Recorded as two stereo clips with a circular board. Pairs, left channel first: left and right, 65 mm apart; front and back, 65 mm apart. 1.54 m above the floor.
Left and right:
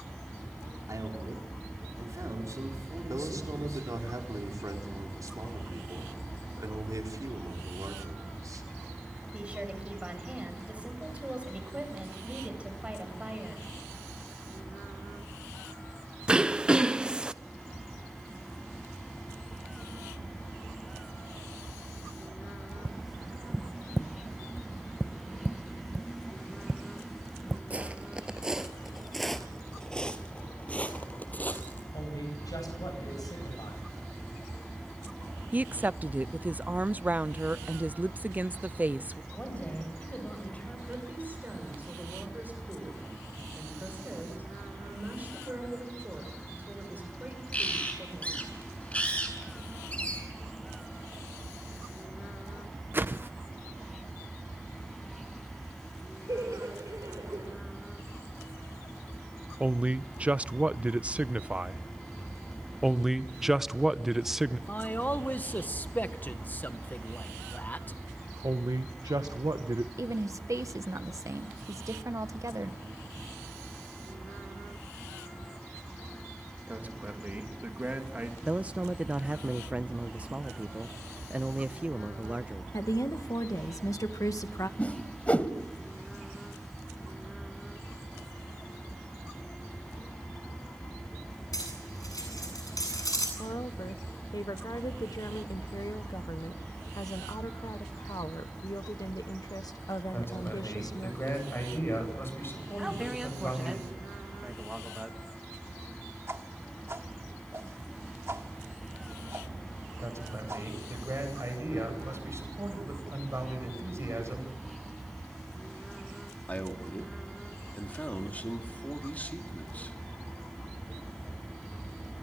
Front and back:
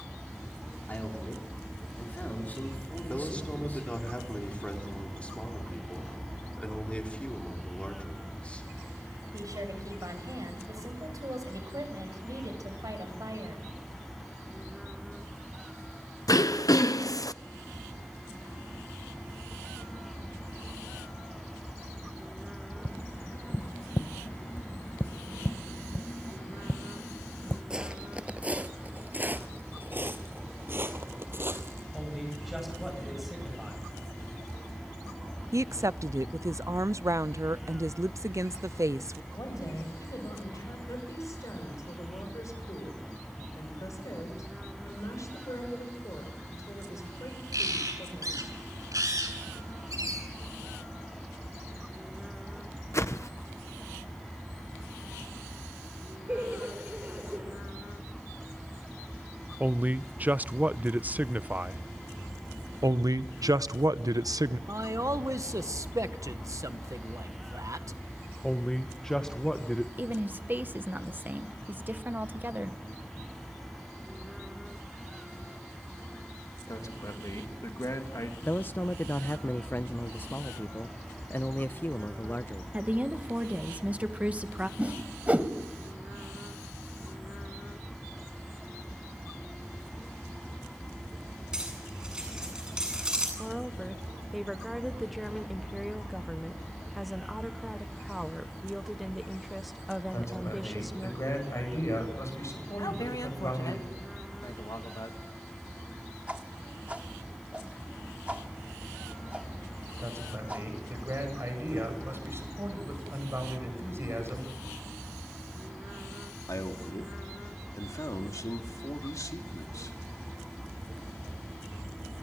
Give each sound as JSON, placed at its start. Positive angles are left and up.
{"t": 0.9, "sound": "a man speaking", "azimuth_deg": -60, "distance_m": 4.0}
{"t": 3.1, "sound": "a man speaking", "azimuth_deg": -70, "distance_m": 4.5}
{"t": 9.3, "sound": "a woman speaking", "azimuth_deg": -160, "distance_m": 7.0}
{"t": 16.3, "sound": "throat clearing", "azimuth_deg": -15, "distance_m": 0.7}
{"t": 22.9, "sound": "tapping", "azimuth_deg": -5, "distance_m": 0.7}
{"t": 27.7, "sound": "footsteps", "azimuth_deg": -125, "distance_m": 1.7}
{"t": 31.9, "sound": "a man speaking", "azimuth_deg": 95, "distance_m": 10.0}
{"t": 35.5, "sound": "a woman speaking", "azimuth_deg": -150, "distance_m": 0.5}
{"t": 39.3, "sound": "a woman speaking", "azimuth_deg": 25, "distance_m": 8.0}
{"t": 40.9, "sound": "a woman speaking", "azimuth_deg": -30, "distance_m": 6.5}
{"t": 47.5, "sound": "a bird", "azimuth_deg": 160, "distance_m": 7.5}
{"t": 52.9, "sound": "a whoosh", "azimuth_deg": -40, "distance_m": 0.8}
{"t": 56.3, "sound": "laughter", "azimuth_deg": -115, "distance_m": 6.5}
{"t": 59.6, "sound": "a man speaking", "azimuth_deg": -145, "distance_m": 0.5}
{"t": 62.8, "sound": "a man speaking", "azimuth_deg": -175, "distance_m": 0.9}
{"t": 64.7, "sound": "a man speaking", "azimuth_deg": 150, "distance_m": 1.4}
{"t": 68.4, "sound": "a man speaking", "azimuth_deg": -80, "distance_m": 1.3}
{"t": 70.0, "sound": "a woman speaking", "azimuth_deg": -120, "distance_m": 1.3}
{"t": 76.7, "sound": "a man speaking", "azimuth_deg": -30, "distance_m": 2.5}
{"t": 78.4, "sound": "a man speaking", "azimuth_deg": -35, "distance_m": 0.6}
{"t": 82.7, "sound": "a woman speaking", "azimuth_deg": 115, "distance_m": 1.8}
{"t": 84.8, "sound": "a whoosh", "azimuth_deg": 140, "distance_m": 1.5}
{"t": 91.5, "sound": "cutlery clinking", "azimuth_deg": 105, "distance_m": 8.5}
{"t": 93.4, "sound": "a woman speaking", "azimuth_deg": 90, "distance_m": 1.1}
{"t": 100.1, "sound": "a man speaking", "azimuth_deg": 40, "distance_m": 9.5}
{"t": 102.8, "sound": "a man speaking", "azimuth_deg": -10, "distance_m": 2.0}
{"t": 106.3, "sound": "a whoosh", "azimuth_deg": -120, "distance_m": 1.6}
{"t": 110.0, "sound": "a man speaking", "azimuth_deg": -135, "distance_m": 10.0}
{"t": 116.5, "sound": "a man speaking", "azimuth_deg": 25, "distance_m": 2.5}